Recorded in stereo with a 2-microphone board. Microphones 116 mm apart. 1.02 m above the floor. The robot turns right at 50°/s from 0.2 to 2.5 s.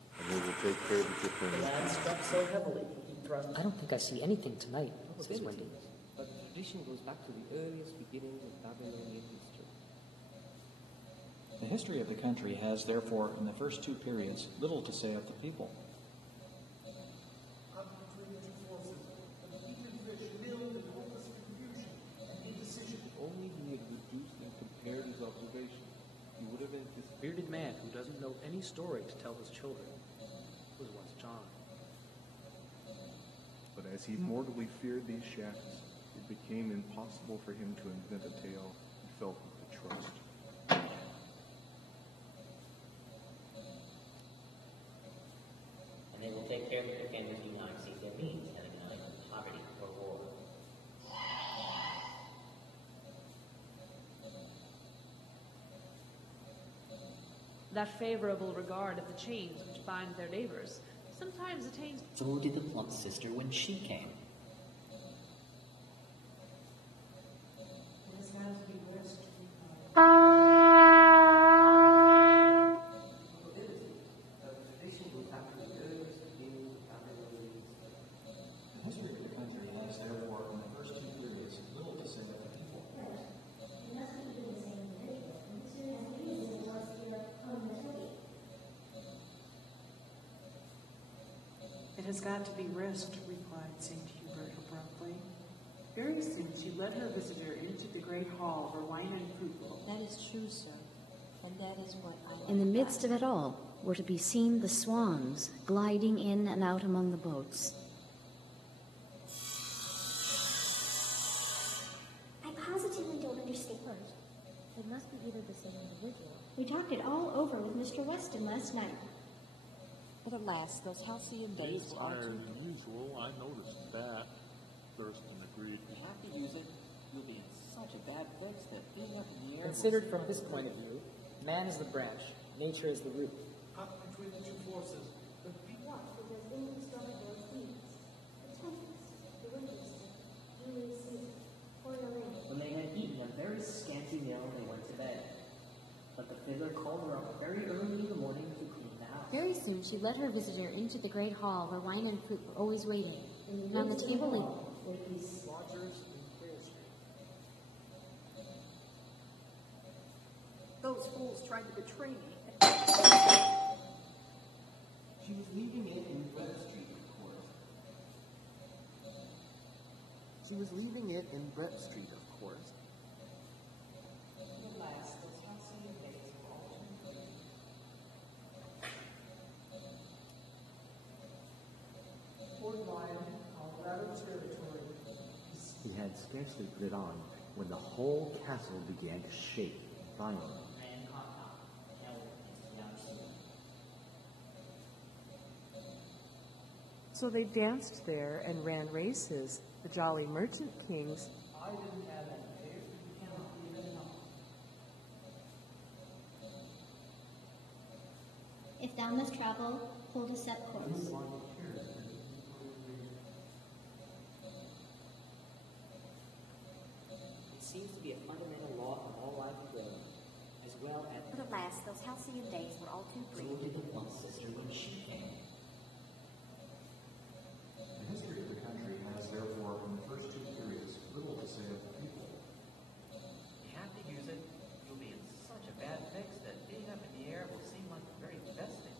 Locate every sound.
0.2 s a man speaking: straight ahead, 0.9 m; by 2.5 s 115° left, 0.9 m
1.5 s a man speaking: 65° right, 3 m; by 3.5 s 15° right, 3 m
3.5 s a man speaking: 45° left (ahead or behind), 1.0 m
4.9 s a man speaking: 60° right (ahead or behind), 1.3 m
11.6 s a man speaking: 55° right (ahead or behind), 1.2 m
17.7 s a man speaking: 30° right (ahead or behind), 6.5 m
23.0 s a man speaking: 65° right (ahead or behind), 1.3 m
27.2 s a man speaking: centre (ahead or behind), 1.0 m
33.8 s a man speaking: 10° right (ahead or behind), 0.9 m
39.9 s a microwave: 35° left (ahead or behind), 0.9 m
46.1 s a man speaking: 80° right, 5 m
51.0 s a scream: 55° left (ahead or behind), 6 m
57.7 s a woman speaking: centre (ahead or behind), 1.2 m
62.2 s a man speaking: 80° right, 1.8 m
68.1 s a woman speaking: 65° left (ahead or behind), 7.5 m
70.0 s a trumpet: 40° right (ahead or behind), 0.5 m
73.2 s a man speaking: 25° left (ahead or behind), 9.5 m
78.7 s a man speaking: 50° right (ahead or behind), 6 m
82.9 s a woman speaking: 85° left, 7.5 m
85.9 s a woman speaking: 80° left, 9.5 m
92.0 s a woman speaking: 5° right (ahead or behind), 3 m
96.0 s a woman speaking: 30° left (ahead or behind), 3 m
99.9 s a woman speaking: 40° left (ahead or behind), 1.8 m
102.5 s a woman speaking: 5° right (ahead or behind), 0.8 m
109.3 s sawing: 55° left (ahead or behind), 4 m
112.4 s a woman speaking: 5° right (ahead or behind), 3.5 m
113.8 s a woman speaking: 35° right (ahead or behind), 1.1 m
116.6 s a woman speaking: 65° left (ahead or behind), 1.9 m
120.2 s a woman speaking: 45° left (ahead or behind), 0.6 m
121.5 s a man speaking: 40° right (ahead or behind), 0.9 m
125.9 s a man speaking: 50° left (ahead or behind), 1.6 m
129.6 s a man speaking: 40° right (ahead or behind), 1.4 m
133.7 s a man speaking: centre (ahead or behind), 4 m
135.8 s a woman speaking: 30° left (ahead or behind), 3 m
142.5 s a man speaking: 55° right (ahead or behind), 2.5 m
149.3 s a woman speaking: 35° left (ahead or behind), 1.3 m
153.5 s a woman speaking: 85° left, 3.5 m
155.4 s a man speaking: 35° left (ahead or behind), 3 m
160.8 s a woman speaking: 20° right (ahead or behind), 2 m
162.6 s a doorbell: 10° right (ahead or behind), 0.9 m
165.2 s a man speaking: 60° right (ahead or behind), 7 m
170.4 s a man speaking: 30° right (ahead or behind), 0.9 m
174.6 s a woman speaking: 65° right (ahead or behind), 6.5 m
178.6 s a crack: 15° left (ahead or behind), 3 m
182.6 s a woman speaking: 30° right (ahead or behind), 6.5 m
185.8 s a man speaking: 30° right (ahead or behind), 1.1 m
190.7 s a man speaking: 45° left (ahead or behind), 8 m
197.2 s a woman speaking: 25° left (ahead or behind), 0.6 m
201.5 s a woman speaking: 15° left (ahead or behind), 6.5 m
202.9 s a woman speaking: 50° left (ahead or behind), 8 m
208.8 s a woman speaking: 75° left (ahead or behind), 2 m
210.7 s a man speaking: 15° right (ahead or behind), 10 m
217.5 s a man speaking: 70° right (ahead or behind), 3 m
221.3 s a woman speaking: 20° left (ahead or behind), 1.8 m
223.3 s a man speaking: 55° right (ahead or behind), 5 m
228.0 s a man speaking: 30° right (ahead or behind), 7 m
233.6 s a man speaking: 5° left (ahead or behind), 4 m